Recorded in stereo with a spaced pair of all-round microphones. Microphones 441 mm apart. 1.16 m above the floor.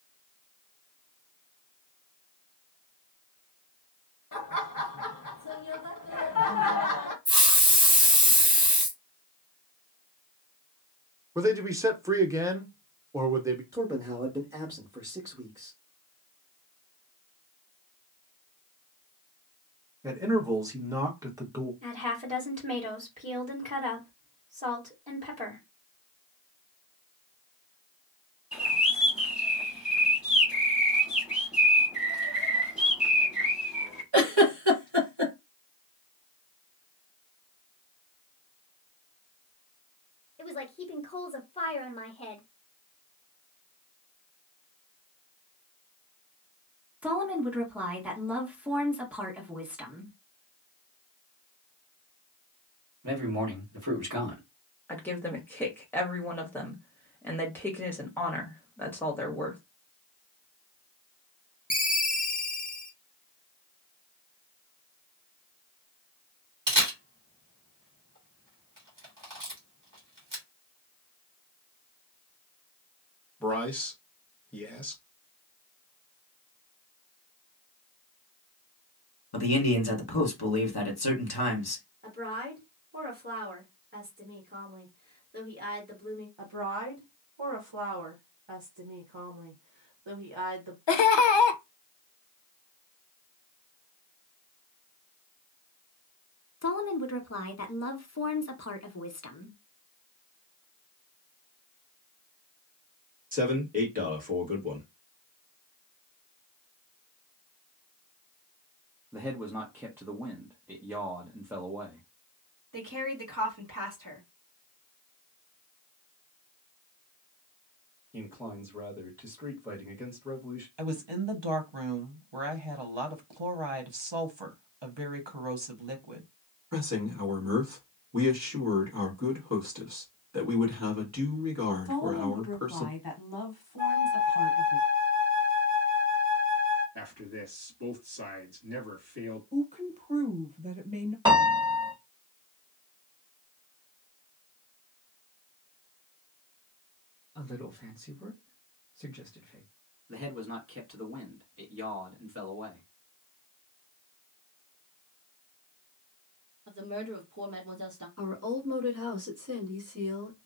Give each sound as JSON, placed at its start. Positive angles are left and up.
{"t": 4.3, "sound": "laughter", "side_deg": 45, "distance_m": 0.9}
{"t": 7.2, "sound": "a hiss", "side_deg": -10, "distance_m": 1.3}
{"t": 11.3, "sound": "a man speaking", "side_deg": -5, "distance_m": 0.5}
{"t": 13.7, "sound": "a man speaking", "side_deg": -5, "distance_m": 0.7}
{"t": 20.0, "sound": "a man speaking", "side_deg": -5, "distance_m": 1.0}
{"t": 21.8, "sound": "a woman speaking", "side_deg": -15, "distance_m": 1.7}
{"t": 28.5, "sound": "a bird", "side_deg": 0, "distance_m": 1.4}
{"t": 34.1, "sound": "a giggle", "side_deg": -65, "distance_m": 1.6}
{"t": 40.4, "sound": "a woman speaking", "side_deg": 15, "distance_m": 0.9}
{"t": 47.0, "sound": "a woman speaking", "side_deg": -5, "distance_m": 1.6}
{"t": 53.0, "sound": "a man speaking", "side_deg": -40, "distance_m": 1.4}
{"t": 54.9, "sound": "a woman speaking", "side_deg": 5, "distance_m": 1.1}
{"t": 61.7, "sound": "a ringtone", "side_deg": 20, "distance_m": 0.5}
{"t": 66.7, "sound": "a camera shutter", "side_deg": -45, "distance_m": 1.4}
{"t": 73.4, "sound": "a man speaking", "side_deg": 5, "distance_m": 1.2}
{"t": 79.3, "sound": "a man speaking", "side_deg": 55, "distance_m": 1.1}
{"t": 82.0, "sound": "a woman speaking", "side_deg": -20, "distance_m": 1.6}
{"t": 86.4, "sound": "a woman speaking", "side_deg": -70, "distance_m": 0.8}
{"t": 90.9, "sound": "laughter", "side_deg": 70, "distance_m": 0.6}
{"t": 96.6, "sound": "a woman speaking", "side_deg": 35, "distance_m": 0.6}
{"t": 103.3, "sound": "a man speaking", "side_deg": -20, "distance_m": 1.5}
{"t": 109.1, "sound": "a man speaking", "side_deg": -5, "distance_m": 0.7}
{"t": 112.7, "sound": "a woman speaking", "side_deg": -45, "distance_m": 1.5}
{"t": 118.1, "sound": "a man speaking", "side_deg": -5, "distance_m": 1.2}
{"t": 120.8, "sound": "a woman speaking", "side_deg": -70, "distance_m": 0.8}
{"t": 126.7, "sound": "a man speaking", "side_deg": -35, "distance_m": 1.4}
{"t": 131.8, "sound": "a woman speaking", "side_deg": 55, "distance_m": 0.9}
{"t": 133.8, "sound": "a flute", "side_deg": -45, "distance_m": 1.3}
{"t": 136.9, "sound": "a man speaking", "side_deg": -60, "distance_m": 1.9}
{"t": 139.5, "sound": "a woman speaking", "side_deg": -15, "distance_m": 0.8}
{"t": 141.2, "sound": "a piano", "side_deg": -10, "distance_m": 0.9}
{"t": 147.3, "sound": "a man speaking", "side_deg": 10, "distance_m": 1.1}
{"t": 150.1, "sound": "a man speaking", "side_deg": -30, "distance_m": 1.3}
{"t": 156.7, "sound": "a woman speaking", "side_deg": -40, "distance_m": 0.8}
{"t": 158.2, "sound": "a woman speaking", "side_deg": -35, "distance_m": 1.5}